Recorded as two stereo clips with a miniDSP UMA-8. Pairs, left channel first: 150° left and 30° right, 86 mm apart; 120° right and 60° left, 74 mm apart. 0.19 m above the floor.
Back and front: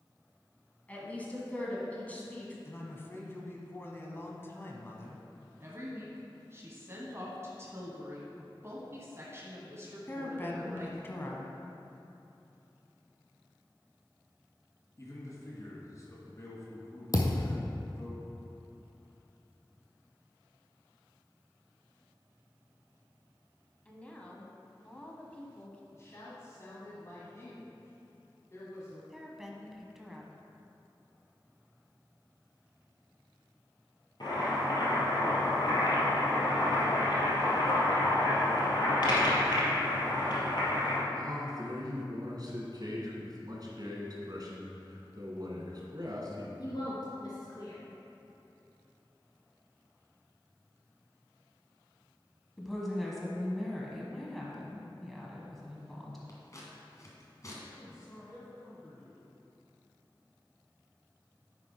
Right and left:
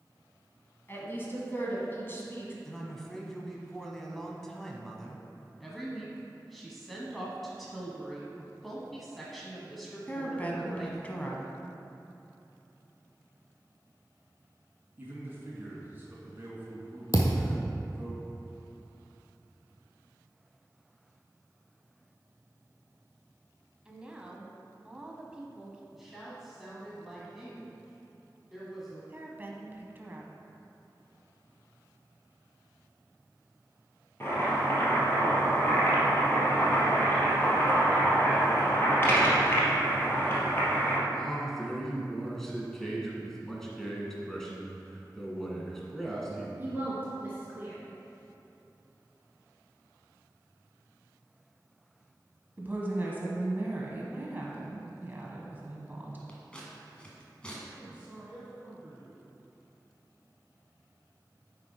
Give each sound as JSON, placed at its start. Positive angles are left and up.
{"t": 0.9, "sound": "a woman speaking", "azimuth_deg": -150, "distance_m": 1.7}
{"t": 2.6, "sound": "a man speaking", "azimuth_deg": 160, "distance_m": 1.1}
{"t": 5.6, "sound": "a woman speaking", "azimuth_deg": -35, "distance_m": 1.1}
{"t": 10.1, "sound": "a woman speaking", "azimuth_deg": -175, "distance_m": 1.1}
{"t": 15.0, "sound": "a man speaking", "azimuth_deg": 110, "distance_m": 2.5}
{"t": 17.1, "sound": "a thud", "azimuth_deg": -165, "distance_m": 1.2}
{"t": 23.9, "sound": "a woman speaking", "azimuth_deg": 110, "distance_m": 1.0}
{"t": 25.9, "sound": "a woman speaking", "azimuth_deg": 145, "distance_m": 1.6}
{"t": 29.1, "sound": "a woman speaking", "azimuth_deg": 50, "distance_m": 1.0}
{"t": 34.2, "sound": "boiling", "azimuth_deg": 180, "distance_m": 2.5}
{"t": 41.1, "sound": "a man speaking", "azimuth_deg": -40, "distance_m": 1.9}
{"t": 46.6, "sound": "a woman speaking", "azimuth_deg": 120, "distance_m": 2.5}
{"t": 52.6, "sound": "a woman speaking", "azimuth_deg": 65, "distance_m": 1.1}
{"t": 56.3, "sound": "scissors", "azimuth_deg": 170, "distance_m": 1.8}
{"t": 57.7, "sound": "a man speaking", "azimuth_deg": 115, "distance_m": 1.5}